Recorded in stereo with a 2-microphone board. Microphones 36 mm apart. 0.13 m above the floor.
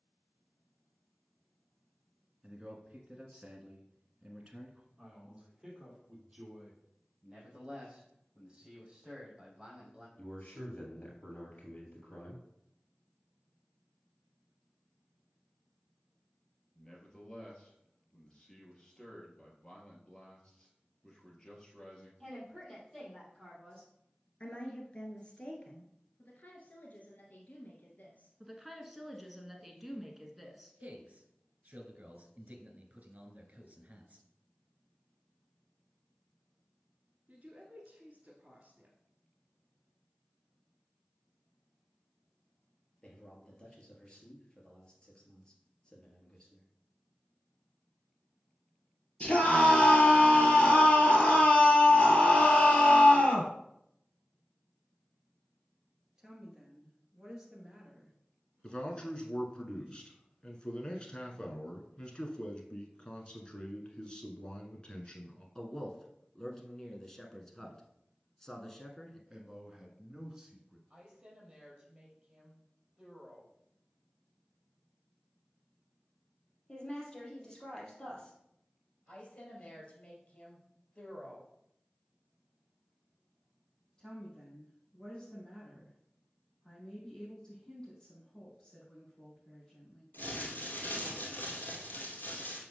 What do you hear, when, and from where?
2.4 s a man speaking: 15° right (ahead or behind), 1.3 m
5.0 s a man speaking: 20° right (ahead or behind), 3.5 m
7.2 s a man speaking: 25° right (ahead or behind), 4.5 m
10.2 s a man speaking: 50° left (ahead or behind), 3 m
16.8 s a man speaking: 10° left (ahead or behind), 3 m
22.2 s a woman speaking: 5° left (ahead or behind), 4 m
24.4 s a woman speaking: 25° left (ahead or behind), 2 m
26.2 s a woman speaking: 45° left (ahead or behind), 1.8 m
28.4 s a woman speaking: centre (ahead or behind), 1.3 m
30.8 s a man speaking: 45° right (ahead or behind), 1.6 m
37.3 s a woman speaking: 35° right (ahead or behind), 1.4 m
43.0 s a man speaking: 20° left (ahead or behind), 2.5 m
49.2 s a scream: 35° left (ahead or behind), 2.5 m
56.2 s a woman speaking: 15° right (ahead or behind), 2.0 m
58.6 s a man speaking: 30° left (ahead or behind), 1.3 m
65.5 s a man speaking: 15° left (ahead or behind), 1.1 m
69.3 s a man speaking: 15° right (ahead or behind), 1.7 m
70.9 s a woman speaking: 25° right (ahead or behind), 4 m
76.7 s a woman speaking: 15° left (ahead or behind), 3 m
79.1 s a woman speaking: 25° left (ahead or behind), 3 m
84.0 s a woman speaking: 15° left (ahead or behind), 4 m
90.1 s crumpling: 65° left (ahead or behind), 2 m